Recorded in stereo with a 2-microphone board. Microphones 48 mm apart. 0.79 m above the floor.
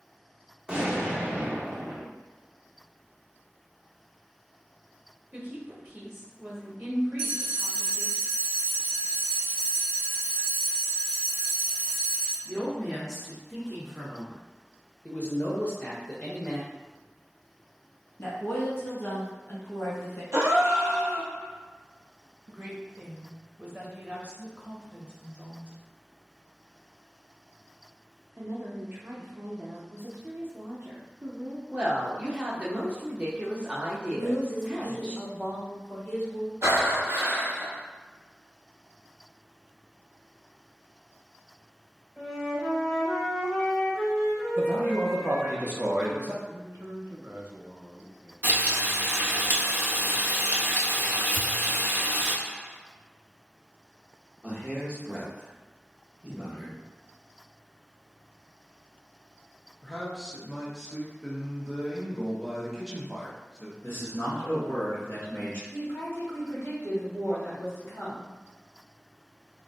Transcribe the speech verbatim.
To keep the peace was an increased complication. The old man stood thinking for a moment. It was noticed that at any minute that oil till done and pour everything. The great thing was that he had absolute confidence in God. Another who tried to find out was a curious lodger who lived. Well, you have the most ridiculous idea. Moved his head a ball for his wound. The value of the property destroyed was that returned to Babylon. A hair's breadth, he muttered. Perhaps it might sweep in the angle by the kitchen fire. So this is not a word of that nature. He practically predicted the war that was to come.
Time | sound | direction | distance
0.7 | an explosion | 20° right (ahead or behind) | 1.1 m
5.3 | a woman speaking | 40° right (ahead or behind) | 0.7 m
7.2 | a bell | 25° right (ahead or behind) | 1.1 m
12.4 | a woman speaking | 5° right (ahead or behind) | 1.0 m
15.1 | a man speaking | 30° left (ahead or behind) | 0.7 m
18.2 | a woman speaking | 45° left (ahead or behind) | 1.1 m
20.3 | a gasp | 60° right (ahead or behind) | 1.0 m
22.5 | a woman speaking | 25° right (ahead or behind) | 0.7 m
28.4 | a woman speaking | 50° right (ahead or behind) | 0.6 m
31.7 | a woman speaking | 25° right (ahead or behind) | 0.7 m
34.2 | a woman speaking | 50° left (ahead or behind) | 1.1 m
36.6 | breathing | 50° right (ahead or behind) | 0.7 m
42.2 | a flute | 20° left (ahead or behind) | 1.3 m
44.6 | a man speaking | 45° right (ahead or behind) | 0.6 m
46.4 | a man speaking | 45° right (ahead or behind) | 0.7 m
48.4 | frying | 40° right (ahead or behind) | 0.6 m
51.4 | a pop | 5° right (ahead or behind) | 0.5 m
54.4 | a man speaking | 20° right (ahead or behind) | 1.0 m
59.8 | a man speaking | centre (ahead or behind) | 0.9 m
63.8 | a man speaking | 40° left (ahead or behind) | 1.0 m
65.7 | a woman speaking | 55° left (ahead or behind) | 1.4 m